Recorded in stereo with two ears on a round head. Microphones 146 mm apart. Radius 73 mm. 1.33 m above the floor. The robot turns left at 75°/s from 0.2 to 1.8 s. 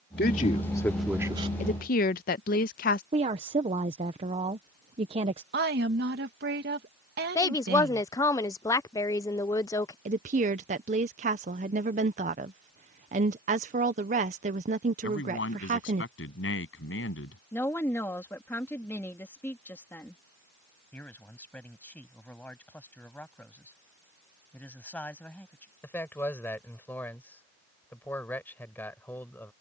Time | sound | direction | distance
0.2 | a man speaking | 60° left | ?
1.6 | a woman speaking | 45° left (ahead or behind) | ?
3.1 | a woman speaking | 35° right (ahead or behind) | ?
5.5 | a woman speaking | 70° right (ahead or behind) | ?
7.3 | a woman speaking | 20° left (ahead or behind) | ?
10.1 | a woman speaking | 45° right (ahead or behind) | ?
15.0 | a man speaking | 85° left | ?
17.5 | a woman speaking | 10° left (ahead or behind) | ?
20.9 | a man speaking | 10° left (ahead or behind) | ?
25.8 | a man speaking | 10° left (ahead or behind) | ?